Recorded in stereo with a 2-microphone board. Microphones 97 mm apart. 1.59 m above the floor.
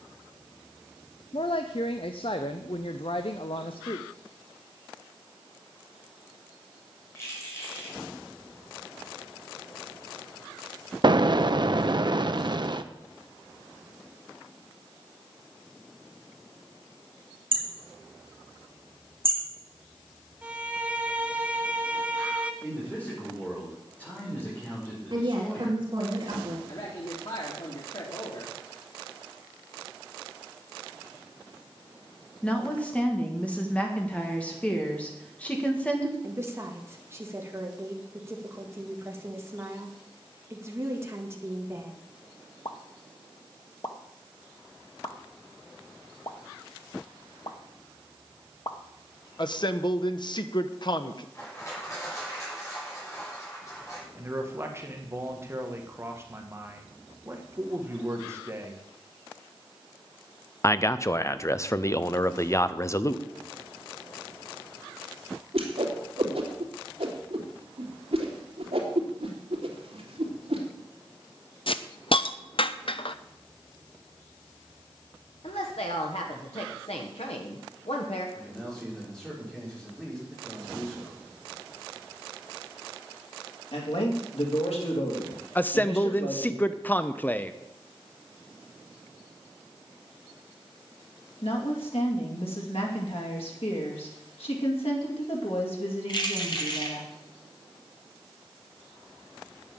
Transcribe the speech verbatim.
More like hearing a siren when you're driving along a street. In the physical world, time is accounted as... Again, from this point onward. I'm actually get tired when you step over. Notwithstanding Missus McIntyre's fears, she consented. And besides, she said hurriedly, with difficulty repressing a smile, it's really time to be in bed. Assembled in secret conclave. And the reflection involuntarily crossed my mind. What fools we were to stay. I got your address from the owner of the yacht Resolute. Unless they all happen to take the same train, one pair. We now see that in certain cases at least, it cannot do so. At length, the door stood open. Assembled in secret conclave. Notwithstanding Missus McIntyre's fears, she consented to the boys visiting Jonesy that afternoon.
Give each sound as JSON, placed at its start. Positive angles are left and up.
{"t": 1.3, "sound": "a woman speaking", "side_deg": 65, "distance_m": 0.7}
{"t": 7.2, "sound": "keys jangling", "side_deg": 30, "distance_m": 5.0}
{"t": 11.0, "sound": "an explosion", "side_deg": -50, "distance_m": 0.6}
{"t": 17.5, "sound": "hammering", "side_deg": -65, "distance_m": 3.0}
{"t": 20.4, "sound": "a violin", "side_deg": -15, "distance_m": 1.5}
{"t": 22.6, "sound": "a man speaking", "side_deg": 15, "distance_m": 5.5}
{"t": 25.1, "sound": "a woman speaking", "side_deg": -50, "distance_m": 2.5}
{"t": 26.7, "sound": "a man speaking", "side_deg": 60, "distance_m": 2.5}
{"t": 32.4, "sound": "a woman speaking", "side_deg": 15, "distance_m": 1.8}
{"t": 36.2, "sound": "a woman speaking", "side_deg": -25, "distance_m": 1.9}
{"t": 42.6, "sound": "a pop", "side_deg": 50, "distance_m": 1.1}
{"t": 49.4, "sound": "a man speaking", "side_deg": 50, "distance_m": 0.8}
{"t": 51.4, "sound": "crushing", "side_deg": 30, "distance_m": 6.5}
{"t": 54.1, "sound": "a man speaking", "side_deg": -25, "distance_m": 1.5}
{"t": 60.6, "sound": "a man speaking", "side_deg": 30, "distance_m": 0.7}
{"t": 65.5, "sound": "a whoosh", "side_deg": -80, "distance_m": 3.0}
{"t": 71.7, "sound": "a hiss", "side_deg": 65, "distance_m": 0.6}
{"t": 75.4, "sound": "a woman speaking", "side_deg": 85, "distance_m": 1.4}
{"t": 78.3, "sound": "a man speaking", "side_deg": 5, "distance_m": 6.0}
{"t": 83.7, "sound": "a man speaking", "side_deg": 85, "distance_m": 4.0}
{"t": 85.5, "sound": "a man speaking", "side_deg": 20, "distance_m": 0.6}
{"t": 91.4, "sound": "a woman speaking", "side_deg": 75, "distance_m": 2.5}
{"t": 96.1, "sound": "keys jangling", "side_deg": 50, "distance_m": 2.5}